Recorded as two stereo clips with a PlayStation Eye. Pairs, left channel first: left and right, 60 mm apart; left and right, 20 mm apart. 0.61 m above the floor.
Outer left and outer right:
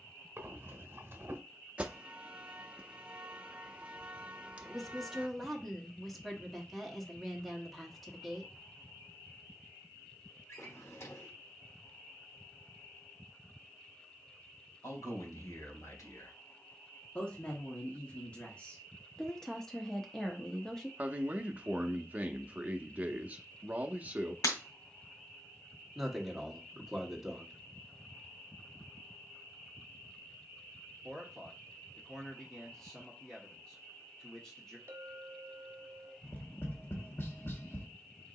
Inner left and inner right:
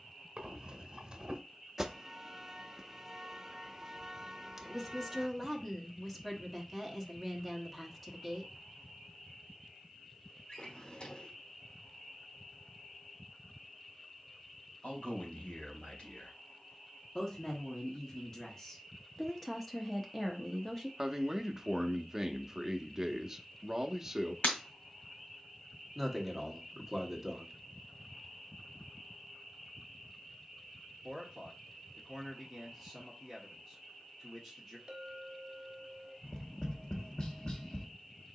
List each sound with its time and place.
0.4 s breathing: 40° right (ahead or behind), 0.8 m
1.8 s an alarm: 20° right (ahead or behind), 0.5 m
4.6 s a woman speaking: centre (ahead or behind), 1.1 m
10.5 s a drawer: 50° left (ahead or behind), 0.8 m
14.8 s a man speaking: 70° left (ahead or behind), 2 m
17.1 s a man speaking: 25° left (ahead or behind), 1.3 m
19.2 s a woman speaking: 10° left (ahead or behind), 0.6 m
21.0 s a man speaking: 25° right (ahead or behind), 0.6 m
24.4 s breaking glass: 80° left, 1.6 m
25.9 s a man speaking: 5° right (ahead or behind), 1.2 m
30.9 s a man speaking: 15° left (ahead or behind), 1.0 m
34.9 s a clink: 45° right (ahead or behind), 0.9 m
36.2 s tapping: 40° left (ahead or behind), 0.8 m